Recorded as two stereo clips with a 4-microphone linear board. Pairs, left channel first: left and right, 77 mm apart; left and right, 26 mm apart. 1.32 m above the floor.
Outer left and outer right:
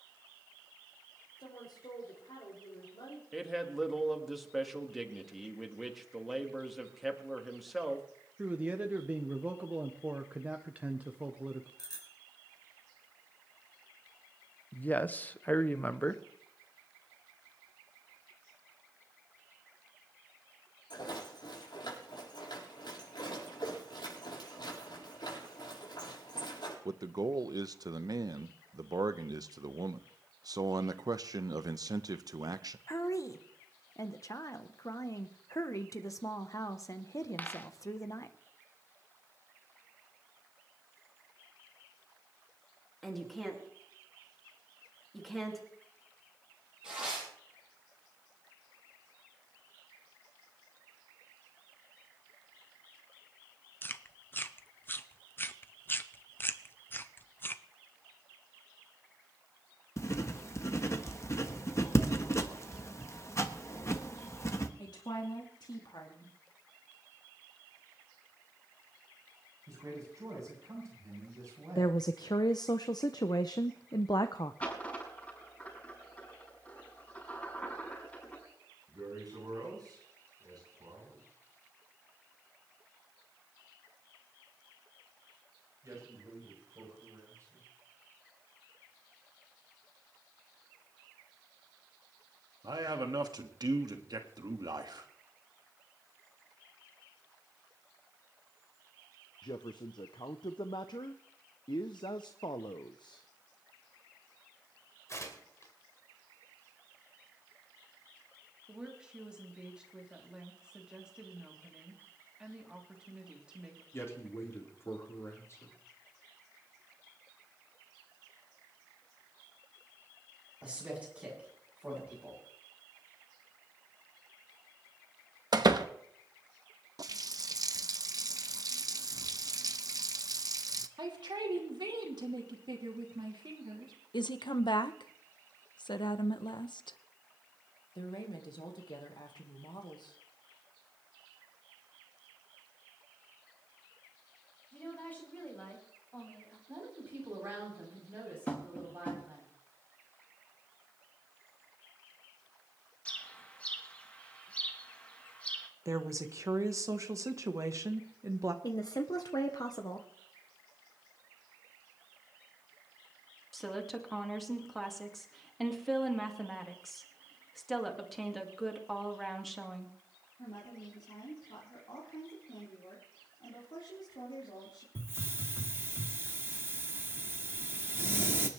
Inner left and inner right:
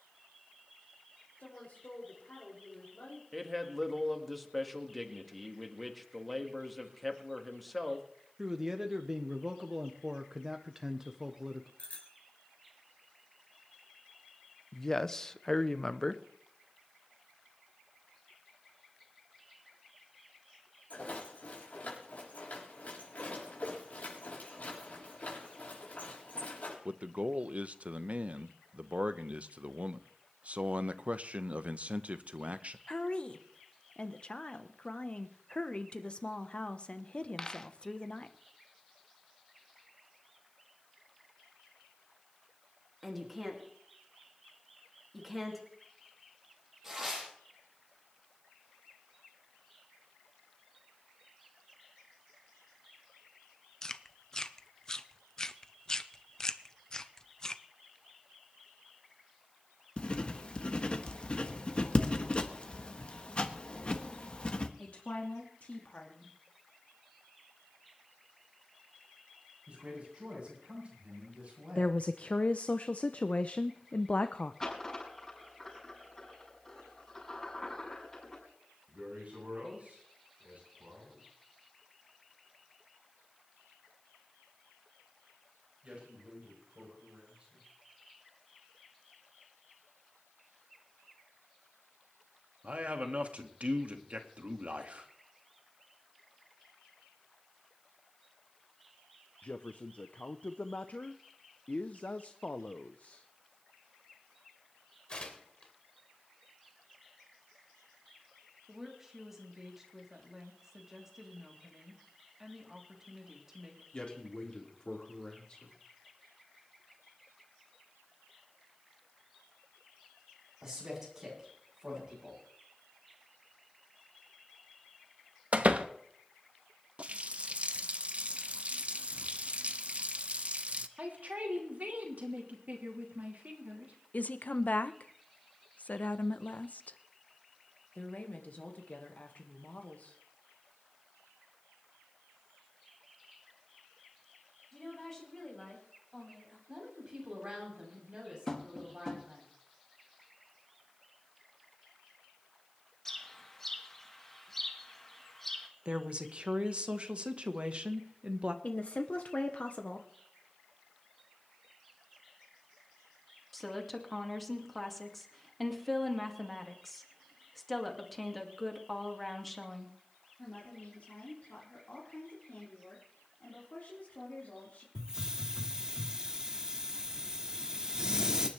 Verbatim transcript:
Someone stole the cattle dealer's money. It had little of the special dignity with which the labors of Kepler himself. True, the editor, being revocable and poor, could not pretend to full political. Yes, I remember. What the goal is to the man, the bargain is to the woman. So on the question of incentive to action. Hurry! And the child, crying, hurried to the small house and hid himself through the night. And you can't... You can't... Tea party. His greatest joys had come to him in this way. There was a curious social situation in Black Hawk. Very somewhere else? Yes, flowers. Yes, you believe it totally answer. I have enough to do to get through life. Jefferson's account of the matter is as follows. The work she was engaged with at length suggested an opening and the opportunity to make... Yet he waited for her answer. A swift kick for the people. I've tried in vain to make it bigger with my fingers. Is he come back? Said Adam at last. The raiment is altogether after new models. You know what I should really like? Only none of the people around them have noticed the little violin. There was a curious social situation in Black... In the simplest way possible. Priscilla took honors in classics and Phil in mathematics. Stella obtained a good all-round showing. Her mother, meantime, taught her all kinds of handiwork, and before she was twelve years old, she...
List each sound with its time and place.
1.4 s a woman speaking: 80° left, 6 m
3.3 s a man speaking: centre (ahead or behind), 1.8 m
8.4 s a man speaking: 20° right (ahead or behind), 0.9 m
11.8 s a bicycle bell: 65° left (ahead or behind), 4 m
14.7 s a man speaking: 20° left (ahead or behind), 0.7 m
20.9 s a rattle: 70° left (ahead or behind), 7.5 m
26.9 s a man speaking: 55° right (ahead or behind), 0.7 m
32.9 s a woman speaking: 45° left (ahead or behind), 1.0 m
37.4 s a dropped coin: 25° left (ahead or behind), 0.8 m
43.0 s a woman speaking: centre (ahead or behind), 2.5 m
46.8 s tearing paper: 15° right (ahead or behind), 8.5 m
53.8 s chewing: 25° left (ahead or behind), 0.6 m
60.0 s writing: 40° left (ahead or behind), 1.2 m
64.8 s a woman speaking: 65° left (ahead or behind), 2.0 m
69.7 s a man speaking: 45° right (ahead or behind), 8.5 m
71.8 s a woman speaking: 60° left (ahead or behind), 0.6 m
74.6 s a dropped coin: 20° left (ahead or behind), 6.5 m
78.9 s a man speaking: 60° right (ahead or behind), 9.5 m
85.8 s a man speaking: 40° right (ahead or behind), 9 m
92.6 s a man speaking: 60° right (ahead or behind), 1.8 m
99.4 s a man speaking: 75° left (ahead or behind), 0.7 m
105.1 s tearing paper: 40° left (ahead or behind), 2.5 m
108.7 s a woman speaking: 15° right (ahead or behind), 3.5 m
113.9 s a man speaking: 40° left (ahead or behind), 4 m
120.6 s a man speaking: 20° right (ahead or behind), 9 m
125.5 s a door slam: 65° right (ahead or behind), 0.9 m
127.0 s a running tap: 55° right (ahead or behind), 0.6 m
131.0 s a man speaking: 80° right, 3 m
134.1 s a woman speaking: 80° left, 0.8 m
137.9 s a woman speaking: 75° left (ahead or behind), 1.8 m
144.7 s a woman speaking: 20° left (ahead or behind), 6.5 m
146.7 s a woman speaking: 30° right (ahead or behind), 8.5 m
148.5 s tapping: 20° left (ahead or behind), 2.5 m
153.1 s a bird: 15° left (ahead or behind), 1.4 m
155.8 s a woman speaking: 45° right (ahead or behind), 1.2 m
158.6 s a woman speaking: 55° left (ahead or behind), 1.0 m
163.5 s a woman speaking: 5° left (ahead or behind), 2 m
170.4 s a woman speaking: 85° left, 4.5 m
174.9 s a hiss: 30° right (ahead or behind), 1.5 m